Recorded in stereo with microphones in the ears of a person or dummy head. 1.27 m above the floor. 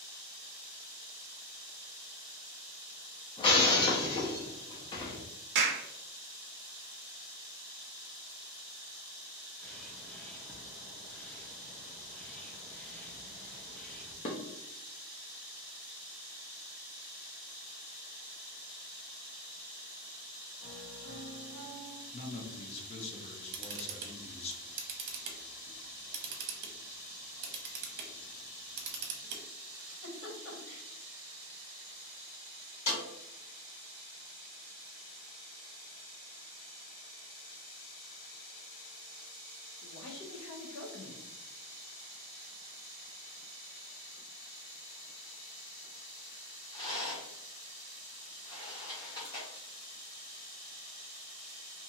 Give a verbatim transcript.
None of these visitors was at ease. Why should they try to drug me?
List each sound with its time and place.
3.4 s breaking glass: 25° left (ahead or behind), 0.8 m
5.5 s a clap: 60° right (ahead or behind), 0.5 m
9.6 s a bird: 5° left (ahead or behind), 0.6 m
14.2 s dishes clattering: 30° left (ahead or behind), 0.6 m
20.6 s a piano: 60° left (ahead or behind), 0.9 m
22.1 s a man speaking: 35° left (ahead or behind), 0.8 m
23.5 s a camera shutter: 60° right (ahead or behind), 0.7 m
29.8 s a giggle: 80° left, 2.0 m
32.9 s a snare drum: 85° left, 1.9 m
39.8 s a man speaking: 75° left (ahead or behind), 0.8 m
46.7 s a rattle: 20° left (ahead or behind), 1.0 m